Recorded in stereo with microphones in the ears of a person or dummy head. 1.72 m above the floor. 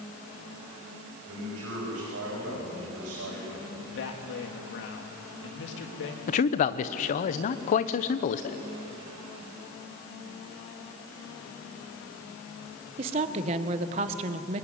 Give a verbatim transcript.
The truth about Mister Shaw is not quite so simple as that. He stopped again where the postern of Mick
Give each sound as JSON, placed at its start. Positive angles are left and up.
{"t": 1.3, "sound": "a man speaking", "side_deg": -65, "distance_m": 9.0}
{"t": 3.8, "sound": "a man speaking", "side_deg": 70, "distance_m": 3.0}
{"t": 6.3, "sound": "a man speaking", "side_deg": 30, "distance_m": 0.9}
{"t": 13.0, "sound": "a woman speaking", "side_deg": -40, "distance_m": 1.5}